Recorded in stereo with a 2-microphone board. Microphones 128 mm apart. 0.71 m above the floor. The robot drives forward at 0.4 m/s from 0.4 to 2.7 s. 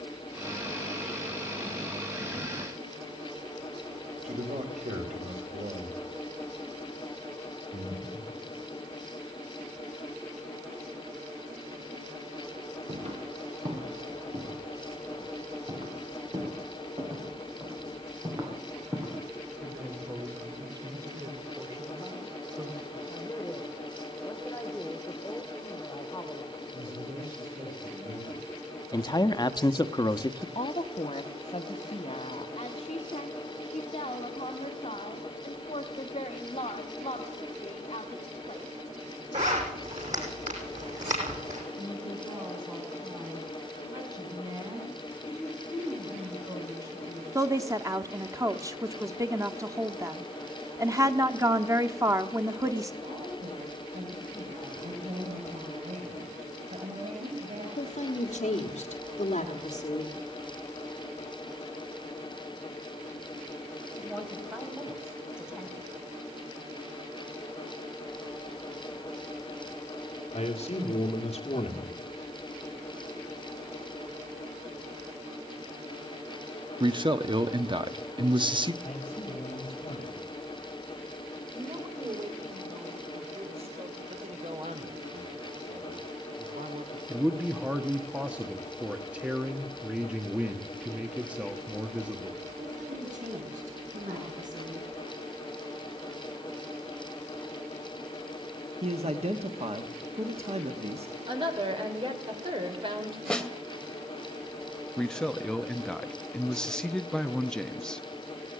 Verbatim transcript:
She did not care to move along. Entire absence of corrosive. All the forest said to see her. As she sank, she fell upon her side and forced a very large lobster tree out of its place. So they set out in a coach which was big enough to hold them, and had not gone very far when the hoodies. Changed, the latter pursued. It wanted five minutes to ten. I have seen the woman this morning. Reed fell ill and died, and was to see. I have seen the woman this morning. You know when you awaken in the night, it's so quickly to go on. It would be hardly possible for a tearing, raging wind to make itself more visible. It changed, he is identified, for the time at least. Another and yet a third found. Reed fell ill and died, and was succeeded by one James.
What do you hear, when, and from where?
4.2 s a man speaking: 65° right (ahead or behind), 3 m
7.7 s breathing: 45° right (ahead or behind), 8 m
12.9 s footsteps: 55° right (ahead or behind), 6.5 m; by 19.2 s 20° right (ahead or behind), 5.5 m
19.6 s a man speaking: 30° right (ahead or behind), 3 m
23.1 s a man speaking: 20° left (ahead or behind), 2 m
26.7 s a man speaking: 75° right (ahead or behind), 8.5 m
28.9 s a man speaking: 30° left (ahead or behind), 0.7 m
30.6 s a woman speaking: 50° left (ahead or behind), 1.2 m
32.6 s a woman speaking: 45° left (ahead or behind), 1.9 m
39.3 s a zipper: 65° right (ahead or behind), 6 m
41.8 s a woman speaking: 25° right (ahead or behind), 6.5 m
47.4 s a woman speaking: 25° right (ahead or behind), 1.1 m
53.0 s a woman speaking: 65° right (ahead or behind), 9.5 m
57.8 s a woman speaking: 60° left (ahead or behind), 1.6 m
64.0 s a woman speaking: 5° right (ahead or behind), 4.5 m
70.3 s a man speaking: 50° left (ahead or behind), 2 m
76.8 s a man speaking: 35° right (ahead or behind), 0.8 m
78.8 s a man speaking: 45° left (ahead or behind), 4 m
81.5 s a woman speaking: 50° right (ahead or behind), 2.5 m
84.1 s a man speaking: 50° right (ahead or behind), 2.5 m
87.1 s a man speaking: 10° right (ahead or behind), 1.1 m
92.6 s a woman speaking: 75° right (ahead or behind), 9 m
98.8 s a man speaking: 50° right (ahead or behind), 1.3 m
101.3 s a woman speaking: 40° right (ahead or behind), 3 m
103.3 s a snare drum: 5° left (ahead or behind), 1.3 m
105.0 s a man speaking: 5° left (ahead or behind), 0.5 m